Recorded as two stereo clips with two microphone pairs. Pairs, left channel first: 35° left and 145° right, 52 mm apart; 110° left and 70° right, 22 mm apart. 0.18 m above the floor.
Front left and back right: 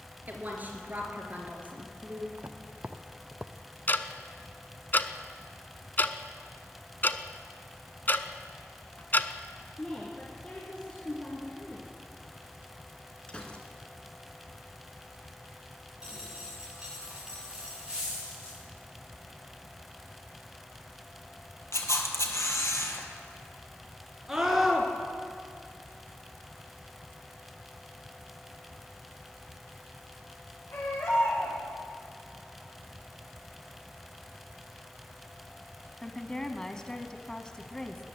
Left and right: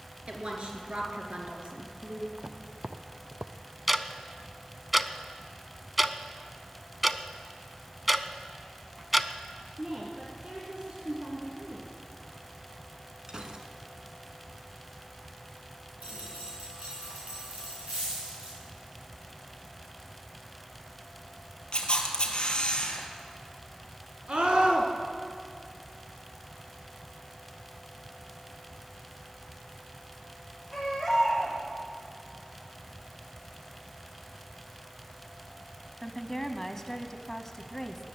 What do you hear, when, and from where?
0.3 s a woman speaking: 95° right, 3 m
2.4 s footsteps: 100° right, 1.2 m; by 3.8 s 55° right, 0.6 m
3.9 s ticking: 10° left, 0.6 m
9.8 s a woman speaking: 35° right, 2 m
13.3 s a gunshot: 30° right, 1.7 m
16.0 s a dropped coin: 70° right, 5.5 m
21.7 s a camera shutter: 60° left, 2 m
24.3 s a scream: 65° right, 2.5 m
30.7 s a baby crying: 5° left, 8.5 m
36.0 s a woman speaking: 75° left, 1.1 m